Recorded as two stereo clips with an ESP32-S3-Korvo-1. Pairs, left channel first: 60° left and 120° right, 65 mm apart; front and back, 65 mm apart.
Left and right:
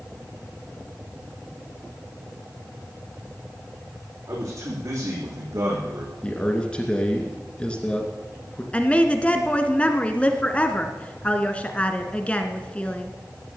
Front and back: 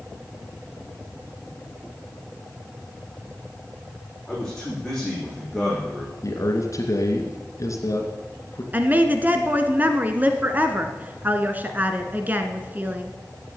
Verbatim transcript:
I was too busy with the gun. The art of today is that... And may the dead boy's memory live forever, Alyosha added, again with feeling.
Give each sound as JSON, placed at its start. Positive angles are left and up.
{"t": 4.3, "sound": "a man speaking", "azimuth_deg": -80, "distance_m": 9.5}
{"t": 6.2, "sound": "a man speaking", "azimuth_deg": -10, "distance_m": 2.5}
{"t": 8.7, "sound": "a woman speaking", "azimuth_deg": 125, "distance_m": 1.7}